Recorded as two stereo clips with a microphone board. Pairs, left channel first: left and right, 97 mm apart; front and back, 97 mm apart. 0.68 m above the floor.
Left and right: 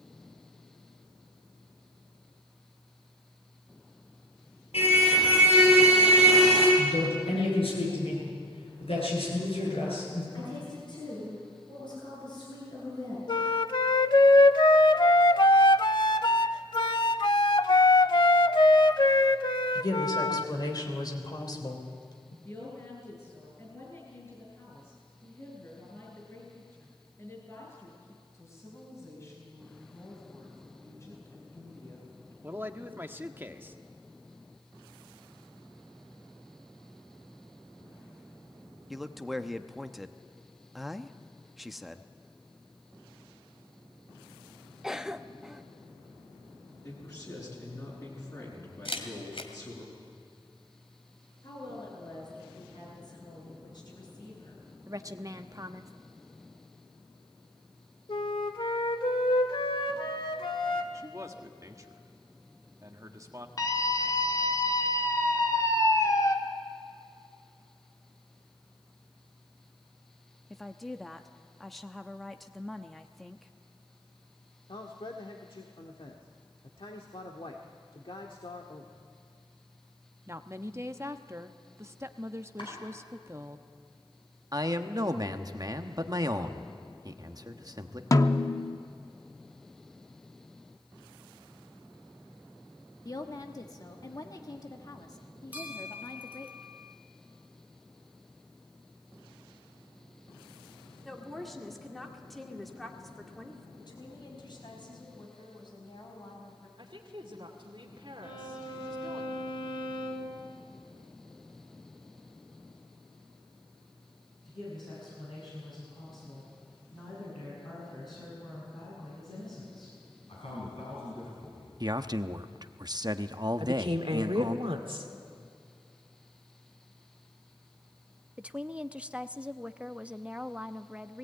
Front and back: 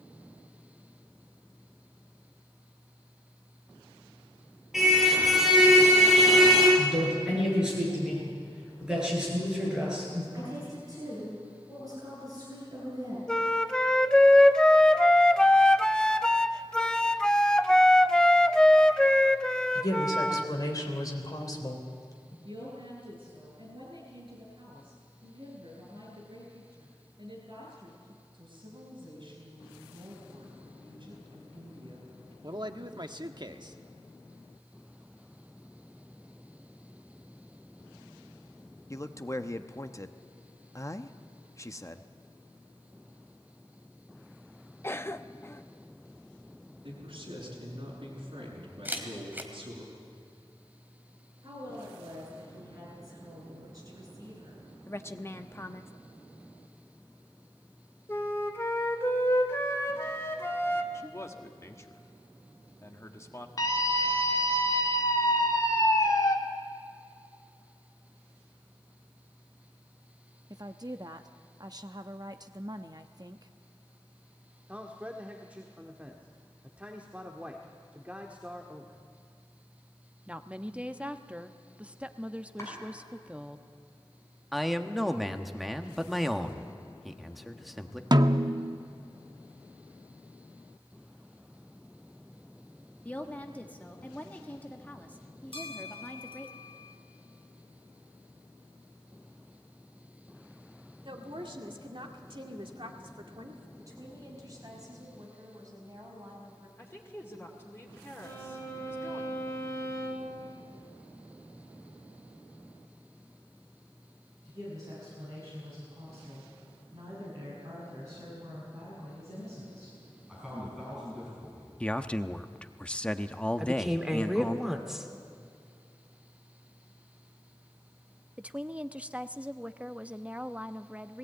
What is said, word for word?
Don't any of you speak to me. That she smoothed her dress. I tasted too. What was called the sweet over there? To give this explanation was impossible. The old man did so, and when they came to the palace, he hid her behind the great picture, and advised her to civilization was more important than India. What'll I do with my suitcase? He looked to where he had pointed. "I?" she said. They persist in not being framed by the old sword. How well it was that he had this home in which to receive her, the wretched man promised. She was good-natured, and her despond. If I do that, I shall have a right to the money, I think. Tom spread the handkerchief on the fence. A tiny spot of white, the guide star oak. Not many days after, the stepmother's wish was fulfilled. "I am no man's man, but my own," he answered simply. The old man did so, and when they came to the palace, he hid her behind the great... The abortionist could not continue his practice for twenty... Between the interstices of winter was a narrow line of... I think he is about to leave Paris. He's going. To give this explanation was impossible. Neither dared Arthur assert more emphatically his innocence. I found a thousand difficulties. He often worked or studied all day. I became angry at once. Between the interstices of wicker was a narrow line of red reeds.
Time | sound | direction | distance
4.7 | a car horn | 95° left | 7.5 m
6.8 | a man speaking | 100° left | 9.5 m
10.3 | a woman speaking | 130° left | 9.5 m
13.3 | a flute | 80° left | 0.6 m
19.8 | a woman speaking | 50° left | 3 m
22.4 | a woman speaking | 150° left | 9.5 m
28.3 | a woman speaking | 150° left | 5 m
32.4 | a man speaking | 155° right | 1.1 m
38.9 | a man speaking | 5° right | 0.8 m
44.8 | a cough | 10° right | 0.6 m
46.8 | a man speaking | 145° left | 7 m
48.9 | a camera shutter | 110° left | 2.0 m
51.4 | a woman speaking | 130° left | 8 m
54.9 | a woman speaking | 50° right | 0.7 m
58.1 | a flute | 65° left | 1.3 m
60.9 | a man speaking | 45° right | 1.4 m
63.6 | a scream | 45° left | 2 m
70.5 | a woman speaking | straight behind | 0.6 m
74.7 | a man speaking | 105° left | 1.3 m
80.3 | a woman speaking | 115° right | 0.8 m
82.6 | chopping | 60° left | 6.5 m
84.5 | a man speaking | 90° right | 1.0 m
88.1 | a snare drum | 140° left | 0.6 m
93.0 | a woman speaking | 65° left | 1.3 m
95.5 | a bell | 15° right | 1.3 m
101.0 | a woman speaking | straight behind | 2 m
103.8 | a woman speaking | 130° left | 5 m
106.8 | a woman speaking | 65° right | 2 m
108.2 | a violin | 60° left | 3.5 m
114.5 | a woman speaking | 125° left | 6.5 m
120.3 | a man speaking | 95° left | 5.5 m
121.8 | a man speaking | 75° right | 0.7 m
123.6 | a woman speaking | 95° right | 2 m
128.4 | a woman speaking | 140° right | 0.5 m